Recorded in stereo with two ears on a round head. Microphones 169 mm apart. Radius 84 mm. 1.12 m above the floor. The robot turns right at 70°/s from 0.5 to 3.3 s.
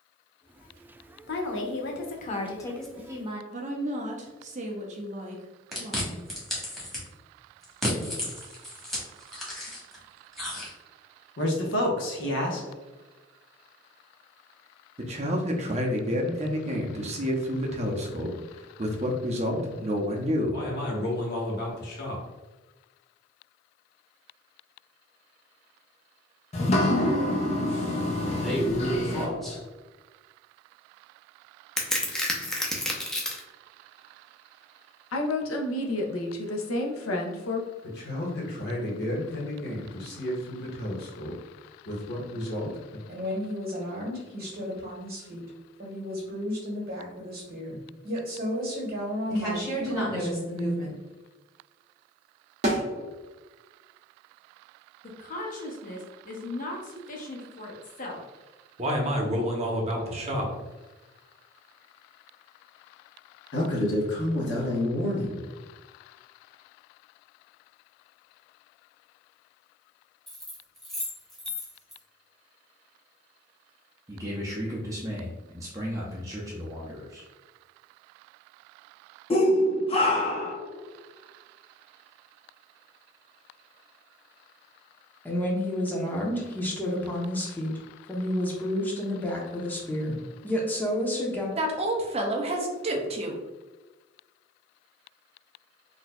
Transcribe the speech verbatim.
Finally, he lent us a car to take us the few miles. But I'm not, say what you like. Where's the folks? He asked. The child had tried again and again to see it through the telescope, with what result no one knew. Why am I rolling all about the shop? Hey, weird thoughts. I wrote immediately to the same friend for... The child had tried again and again to see it through the telescope, with what result? And when he was unarmed, he stood upon his feet, for he was bruised in the back with a spear. Yet so was Sir Galeron. The cashier did not notice the movement. The consciousness is not sufficient for itself. Why am I rolling all about the shop? How could it have come without any warning? He gave a shriek of dismay and sprang up in search of the wanderers. Ooh-ha! And when he was unarmed, he stood upon his feet, for he was bruised in the back with a spear. Yet so was Sir Galeron. That old fellow has duped you.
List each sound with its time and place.
1.3 s a woman speaking: 70° left, 0.7 m; by 3.4 s 150° right, 0.7 m
3.5 s a woman speaking: 40° right (ahead or behind), 0.7 m
5.7 s chewing: centre (ahead or behind), 1.2 m
11.4 s a man speaking: 70° left (ahead or behind), 1.0 m
15.0 s a man speaking: 35° right (ahead or behind), 0.6 m
20.5 s a man speaking: 60° left (ahead or behind), 1.2 m
26.5 s dripping: 35° left (ahead or behind), 0.7 m
28.3 s a man speaking: centre (ahead or behind), 0.9 m
31.8 s a crack: 5° left (ahead or behind), 0.5 m
35.1 s a woman speaking: 85° left, 0.7 m
37.8 s a man speaking: 60° left (ahead or behind), 1.2 m
43.1 s a woman speaking: 50° right (ahead or behind), 1.6 m
49.3 s a woman speaking: centre (ahead or behind), 1.1 m
52.6 s a snare drum: 35° right (ahead or behind), 1.2 m
55.0 s a woman speaking: 45° left (ahead or behind), 0.9 m
58.8 s a man speaking: 35° right (ahead or behind), 0.7 m
63.5 s a man speaking: 65° left (ahead or behind), 1.3 m
70.3 s keys jangling: centre (ahead or behind), 1.1 m
74.1 s a man speaking: 15° right (ahead or behind), 0.5 m
79.3 s a shout: 30° left (ahead or behind), 0.8 m
85.2 s a woman speaking: 10° left (ahead or behind), 0.6 m
91.6 s a woman speaking: 30° right (ahead or behind), 0.6 m